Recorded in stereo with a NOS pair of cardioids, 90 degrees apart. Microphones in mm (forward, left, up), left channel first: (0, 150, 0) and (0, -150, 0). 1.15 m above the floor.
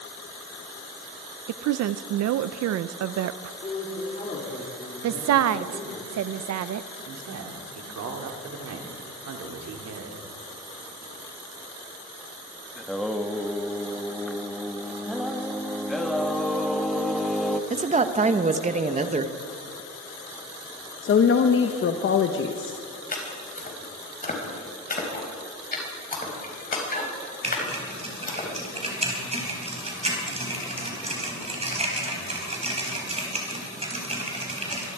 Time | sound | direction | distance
1.5 | a woman speaking | 70° right | 0.6 m
3.6 | a man speaking | 25° left | 3.5 m
5.0 | a woman speaking | 70° right | 0.9 m
7.0 | a man speaking | 65° right | 2.5 m
12.8 | singing | straight ahead | 1.3 m
17.7 | a woman speaking | 25° right | 1.0 m
21.0 | a woman speaking | 45° left | 1.1 m
23.1 | chopping | 30° left | 4 m
27.4 | typing on a keyboard | 20° right | 4.5 m